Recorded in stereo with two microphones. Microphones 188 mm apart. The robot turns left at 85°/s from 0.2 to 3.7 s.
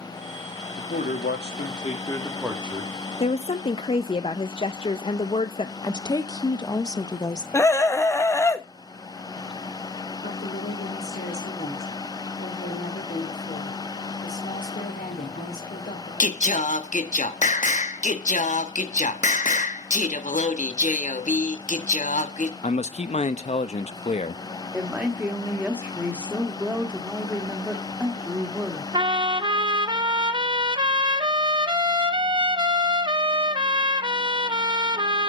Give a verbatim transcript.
The porter watched them take their departure. There was something crazy about his gestures and the words that... And take heed also to those... But the little wooden stairs he went, where he had never been before. The small square landing on his forgot. Good job, good job. Good job, good job. T O O D J O B, good job, good... I must keep my intelligence clear. It might be only yesterday, so well do I remember every word.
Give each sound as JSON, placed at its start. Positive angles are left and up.
{"t": 0.8, "sound": "a man speaking", "azimuth_deg": 135, "distance_m": 2.0}
{"t": 3.2, "sound": "a woman speaking", "azimuth_deg": 105, "distance_m": 0.5}
{"t": 5.8, "sound": "a woman speaking", "side_deg": 20, "distance_m": 0.7}
{"t": 7.5, "sound": "a scream", "side_deg": 15, "distance_m": 1.0}
{"t": 10.2, "sound": "a woman speaking", "side_deg": 55, "distance_m": 3.0}
{"t": 16.2, "sound": "singing", "side_deg": 40, "distance_m": 0.9}
{"t": 22.6, "sound": "a man speaking", "side_deg": 40, "distance_m": 0.7}
{"t": 24.7, "sound": "a woman speaking", "side_deg": -5, "distance_m": 1.8}
{"t": 28.9, "sound": "a trumpet", "side_deg": -25, "distance_m": 0.7}